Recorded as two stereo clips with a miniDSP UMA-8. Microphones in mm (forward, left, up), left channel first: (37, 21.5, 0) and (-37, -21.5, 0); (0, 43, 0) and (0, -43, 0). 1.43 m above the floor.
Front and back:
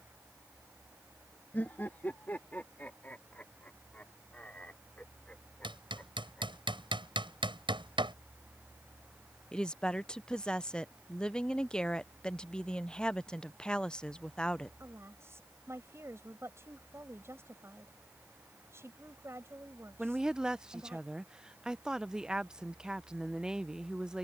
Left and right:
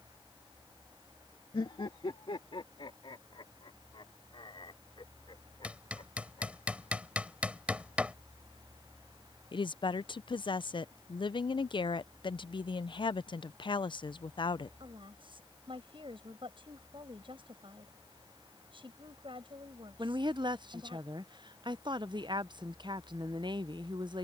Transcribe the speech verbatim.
It is better to possess it, living in a garret, than to be the inhabitant of palaces without it. Alas, my fears were but too fully justified. She grew gradually worse. When we had left each other, I thought of the absent captain in the Navy who was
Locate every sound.
1.5 s laughter: 95° left; by 6.5 s 105° left
5.6 s hammering: 165° right
9.5 s a woman speaking: 110° left
14.8 s a woman speaking: 90° right
20.0 s a woman speaking: 70° right